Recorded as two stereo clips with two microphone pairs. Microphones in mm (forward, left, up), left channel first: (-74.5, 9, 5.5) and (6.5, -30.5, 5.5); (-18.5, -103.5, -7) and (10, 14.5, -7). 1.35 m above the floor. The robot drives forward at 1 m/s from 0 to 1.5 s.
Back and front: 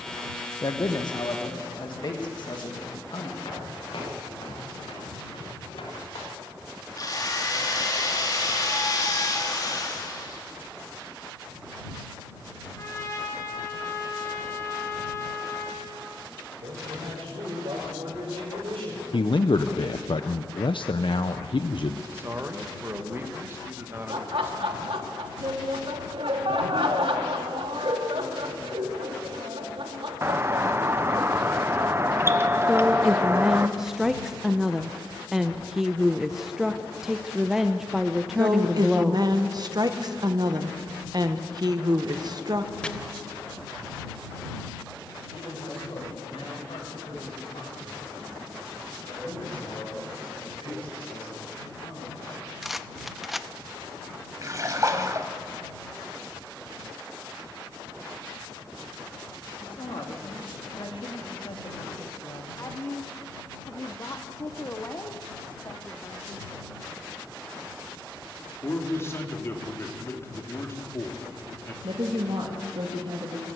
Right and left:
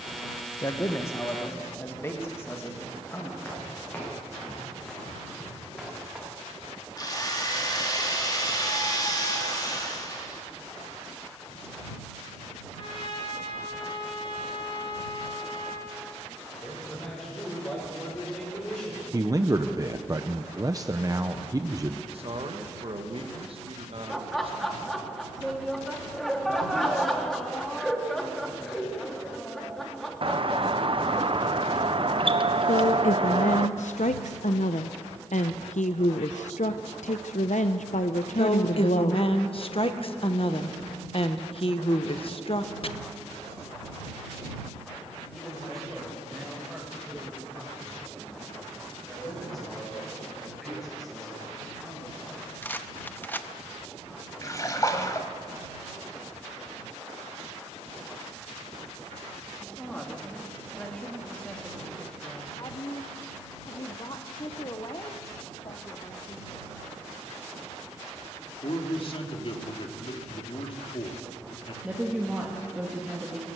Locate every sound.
0.6 s a man speaking: 160° right, 0.7 m; by 3.4 s 170° right, 1.6 m
3.5 s footsteps: straight behind, 10 m; by 6.3 s 165° left, 9.5 m
7.0 s a drill: 160° right, 3.5 m
12.8 s a trumpet: 150° right, 5.5 m
16.6 s a man speaking: 35° right, 6 m
19.1 s a man speaking: 140° left, 0.7 m
22.1 s a man speaking: 35° left, 1.8 m
24.1 s laughter: 15° right, 2.5 m
30.2 s a doorbell: 35° left, 0.7 m
32.7 s a woman speaking: 115° right, 0.7 m
38.4 s a woman speaking: 70° right, 1.3 m
42.8 s chopping: 130° right, 0.8 m
45.3 s a man speaking: 165° left, 7.5 m
49.0 s a man speaking: 165° left, 9 m
52.6 s a rattle: 115° right, 0.7 m
54.4 s a splash: 60° right, 1.5 m
59.6 s a man speaking: 175° left, 3 m
62.5 s a woman speaking: 150° right, 1.2 m
68.6 s a man speaking: 145° right, 2.5 m
71.8 s a woman speaking: 5° right, 1.9 m